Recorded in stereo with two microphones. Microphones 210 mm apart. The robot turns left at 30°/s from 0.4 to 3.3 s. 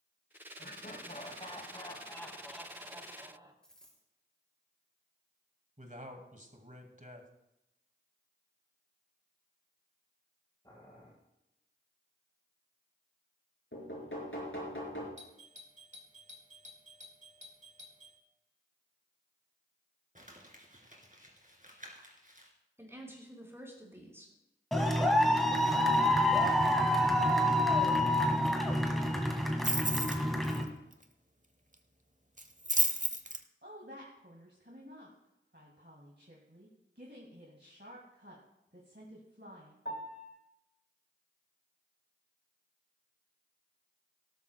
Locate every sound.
0.6 s laughter: 60° left, 2 m; by 3.5 s 20° right, 2 m
3.6 s a dropped coin: 5° left (ahead or behind), 3.5 m
5.8 s a man speaking: 40° right (ahead or behind), 2 m
10.6 s boiling: 25° left (ahead or behind), 8.5 m
13.7 s knocking: 75° left (ahead or behind), 5 m
15.2 s a doorbell: 35° right (ahead or behind), 1.9 m
20.1 s crumpling: 40° right (ahead or behind), 2.5 m
22.8 s a woman speaking: 10° right (ahead or behind), 4 m
24.7 s a clap: centre (ahead or behind), 2 m
29.6 s keys jangling: 35° right (ahead or behind), 0.9 m
33.6 s a woman speaking: 55° right (ahead or behind), 2 m
39.9 s a piano: 60° left (ahead or behind), 2 m